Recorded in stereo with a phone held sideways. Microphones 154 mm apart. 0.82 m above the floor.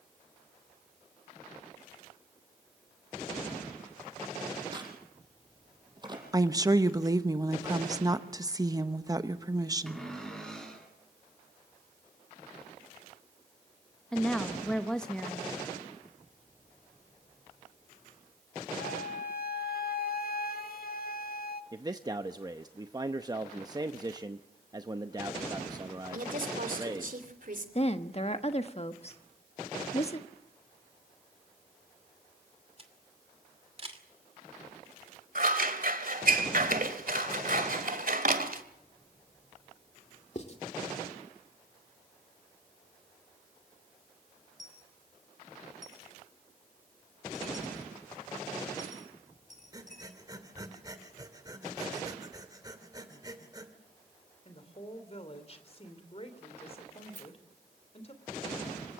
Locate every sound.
4.7 s a crack: 30° right (ahead or behind), 5.5 m
6.3 s a woman speaking: 25° right (ahead or behind), 1.0 m
9.9 s a cupboard door: 5° left (ahead or behind), 7 m
14.1 s a woman speaking: 5° left (ahead or behind), 1.0 m
18.8 s a flute: 75° left (ahead or behind), 1.3 m
21.7 s a man speaking: 25° right (ahead or behind), 0.8 m
26.1 s a woman speaking: 65° right (ahead or behind), 3 m
27.8 s a woman speaking: 45° left (ahead or behind), 1.2 m
32.8 s a camera shutter: 40° right (ahead or behind), 2.5 m
35.4 s scissors: 65° right (ahead or behind), 1.8 m
40.4 s writing: 45° left (ahead or behind), 2 m
44.6 s a dropped coin: 55° right (ahead or behind), 2.5 m
49.7 s breathing: 25° right (ahead or behind), 2.0 m
54.5 s a woman speaking: 40° left (ahead or behind), 3 m
57.1 s a rattle: 50° right (ahead or behind), 4.5 m